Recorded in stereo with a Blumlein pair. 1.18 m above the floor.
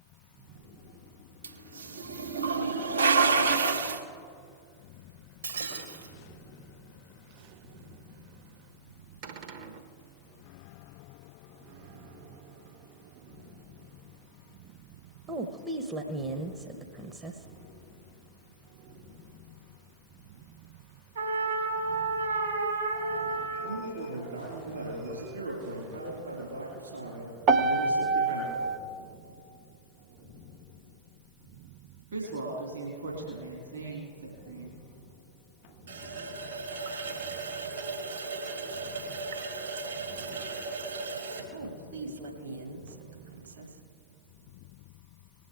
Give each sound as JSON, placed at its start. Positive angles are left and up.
{"t": 1.4, "sound": "a toilet flushing", "azimuth_deg": -70, "distance_m": 0.8}
{"t": 5.4, "sound": "breaking glass", "azimuth_deg": -70, "distance_m": 1.8}
{"t": 9.2, "sound": "a cupboard door", "azimuth_deg": -45, "distance_m": 1.0}
{"t": 15.3, "sound": "a woman speaking", "azimuth_deg": -25, "distance_m": 0.9}
{"t": 21.1, "sound": "a trumpet", "azimuth_deg": -70, "distance_m": 2.5}
{"t": 23.6, "sound": "a man speaking", "azimuth_deg": -65, "distance_m": 3.0}
{"t": 27.5, "sound": "a piano", "azimuth_deg": -35, "distance_m": 0.6}
{"t": 32.1, "sound": "a woman speaking", "azimuth_deg": -65, "distance_m": 2.5}
{"t": 35.9, "sound": "a running tap", "azimuth_deg": -65, "distance_m": 1.8}
{"t": 41.5, "sound": "a woman speaking", "azimuth_deg": -65, "distance_m": 1.8}